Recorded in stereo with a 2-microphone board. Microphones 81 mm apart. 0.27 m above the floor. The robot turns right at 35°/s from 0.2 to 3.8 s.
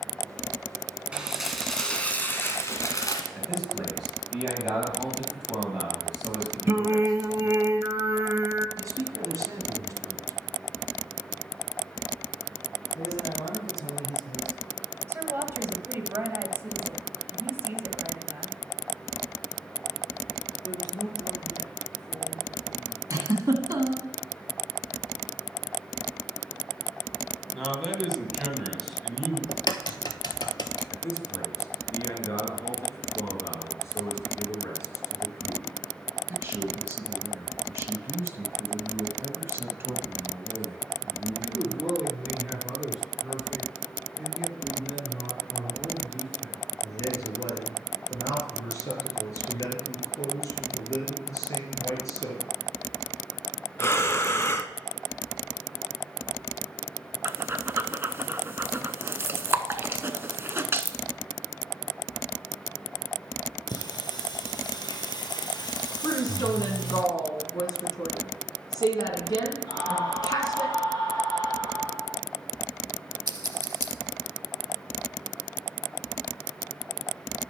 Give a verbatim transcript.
At this place, the Angara halted for twelve hours so as to be I speak rather sadly, Mister It isn't ironic, it's only his voice. Sir Walter's a pretty bright-eyed citizen, and he sees it right enough. There was no doubt that. Now that isn't generous, and you... At this place, the Angara halted for twelve hours so as to give a rest to the crew. It showed this in the land, and she abused him for that you had ever sent Torquil away. You would willingly have others perfect, and yet we men not our own defect. The eggs away, the mouth of the receptacle is phonetically closed with the lid of the same white silk. Brimstone and gall, voice retorted. Say that again, and cast it.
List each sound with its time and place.
1.1 s dishes clattering: 15° right, 1.7 m; by 3.2 s 60° left, 1.7 m
3.4 s a man speaking: 5° left (ahead or behind), 2.0 m; by 7.7 s 5° right (ahead or behind), 2.0 m
6.7 s singing: 35° right (ahead or behind), 0.8 m
8.8 s a man speaking: 45° right (ahead or behind), 1.6 m
12.9 s a man speaking: 40° left (ahead or behind), 2 m
15.1 s a woman speaking: 35° right (ahead or behind), 1.3 m
20.6 s a man speaking: 55° left (ahead or behind), 4 m
23.1 s a giggle: 40° right (ahead or behind), 1.5 m
27.5 s a man speaking: centre (ahead or behind), 1.9 m
29.5 s a crack: 65° left (ahead or behind), 0.8 m
30.9 s a man speaking: 40° left (ahead or behind), 3 m
36.3 s a man speaking: 35° right (ahead or behind), 1.3 m
41.4 s a man speaking: 5° right (ahead or behind), 3.5 m
46.8 s a man speaking: 45° left (ahead or behind), 3.5 m
53.8 s breathing: 35° left (ahead or behind), 0.5 m
57.2 s breathing: 35° right (ahead or behind), 0.7 m
63.7 s singing: 65° left (ahead or behind), 1.5 m
66.0 s a woman speaking: 55° left (ahead or behind), 2.5 m
69.7 s a scream: 70° left (ahead or behind), 3.5 m
73.3 s scissors: 50° right (ahead or behind), 0.8 m